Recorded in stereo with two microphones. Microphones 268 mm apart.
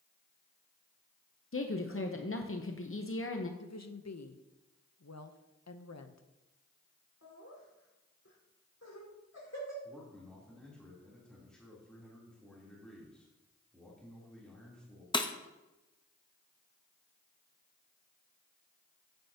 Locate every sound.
1.5 s a woman speaking: 50° left (ahead or behind), 0.8 m
3.6 s a woman speaking: 75° left (ahead or behind), 0.8 m
7.2 s laughter: 70° left (ahead or behind), 4.5 m
9.8 s a man speaking: 5° left (ahead or behind), 3 m
15.1 s breaking glass: 15° left (ahead or behind), 0.8 m